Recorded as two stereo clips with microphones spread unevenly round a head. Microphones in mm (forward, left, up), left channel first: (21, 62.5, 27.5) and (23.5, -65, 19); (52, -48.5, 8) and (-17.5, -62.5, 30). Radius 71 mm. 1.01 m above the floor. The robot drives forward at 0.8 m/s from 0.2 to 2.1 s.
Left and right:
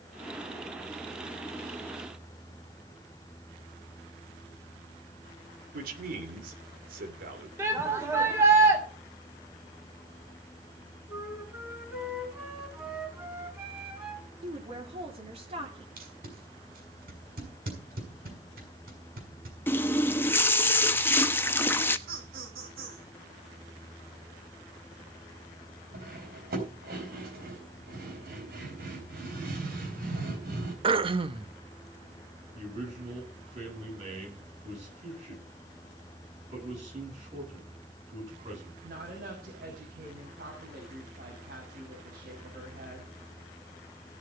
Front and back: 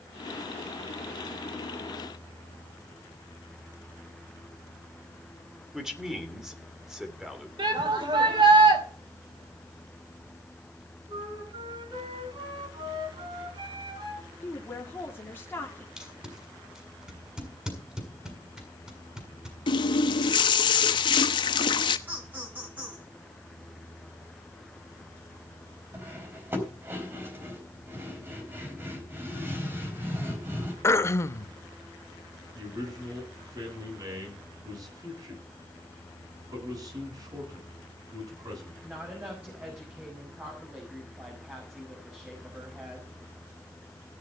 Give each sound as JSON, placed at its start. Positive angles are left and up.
{"t": 5.7, "sound": "a man speaking", "azimuth_deg": -85, "distance_m": 2.5}
{"t": 7.6, "sound": "a shout", "azimuth_deg": -160, "distance_m": 3.0}
{"t": 11.1, "sound": "a flute", "azimuth_deg": -165, "distance_m": 4.5}
{"t": 14.4, "sound": "a woman speaking", "azimuth_deg": -50, "distance_m": 2.5}
{"t": 16.0, "sound": "tape being pulled", "azimuth_deg": -90, "distance_m": 6.5}
{"t": 19.7, "sound": "a running tap", "azimuth_deg": 15, "distance_m": 0.9}
{"t": 22.1, "sound": "laughter", "azimuth_deg": -105, "distance_m": 7.0}
{"t": 25.9, "sound": "cutlery clinking", "azimuth_deg": -110, "distance_m": 4.0}
{"t": 30.8, "sound": "throat clearing", "azimuth_deg": -40, "distance_m": 1.0}
{"t": 32.5, "sound": "a man speaking", "azimuth_deg": -135, "distance_m": 9.5}
{"t": 38.8, "sound": "a woman speaking", "azimuth_deg": -105, "distance_m": 6.0}